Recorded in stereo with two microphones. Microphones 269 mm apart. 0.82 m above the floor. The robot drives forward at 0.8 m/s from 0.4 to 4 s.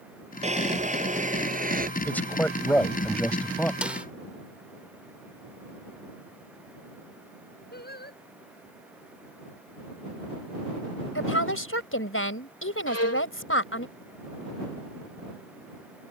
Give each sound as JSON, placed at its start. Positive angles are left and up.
{"t": 0.4, "sound": "a drawer", "side_deg": -25}
{"t": 2.1, "sound": "a man speaking", "side_deg": 5}
{"t": 3.8, "sound": "a snare drum", "side_deg": -5}
{"t": 7.7, "sound": "singing", "side_deg": 35}
{"t": 11.2, "sound": "a woman speaking", "side_deg": 50}
{"t": 12.9, "sound": "a violin", "side_deg": 60}